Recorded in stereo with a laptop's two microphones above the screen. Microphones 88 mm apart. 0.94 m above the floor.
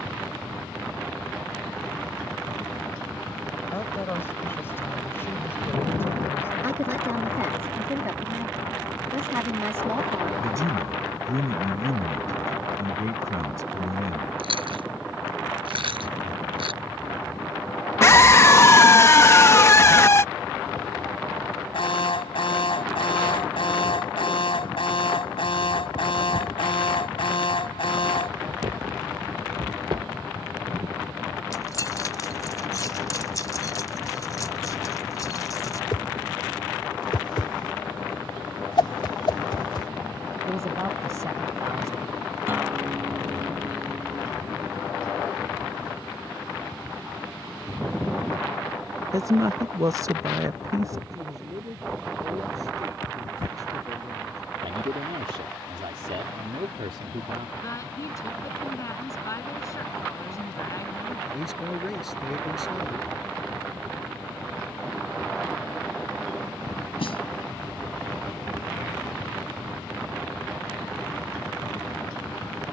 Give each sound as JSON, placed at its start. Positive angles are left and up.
{"t": 3.7, "sound": "a woman speaking", "side_deg": 25}
{"t": 6.6, "sound": "a woman speaking", "side_deg": -30}
{"t": 10.4, "sound": "a man speaking", "side_deg": -35}
{"t": 14.4, "sound": "chewing", "side_deg": -75}
{"t": 18.0, "sound": "a scream", "side_deg": 30}
{"t": 21.7, "sound": "an alarm", "side_deg": 80}
{"t": 28.4, "sound": "footsteps", "side_deg": -65}
{"t": 31.5, "sound": "keys jangling", "side_deg": 40}
{"t": 35.9, "sound": "a whoosh", "side_deg": 60}
{"t": 40.5, "sound": "a man speaking", "side_deg": -35}
{"t": 42.5, "sound": "a guitar", "side_deg": -25}
{"t": 49.1, "sound": "a woman speaking", "side_deg": -40}
{"t": 51.1, "sound": "a man speaking", "side_deg": -40}
{"t": 54.6, "sound": "a man speaking", "side_deg": -80}
{"t": 57.6, "sound": "a woman speaking", "side_deg": 35}
{"t": 61.3, "sound": "a man speaking", "side_deg": -5}
{"t": 67.0, "sound": "a snare drum", "side_deg": 85}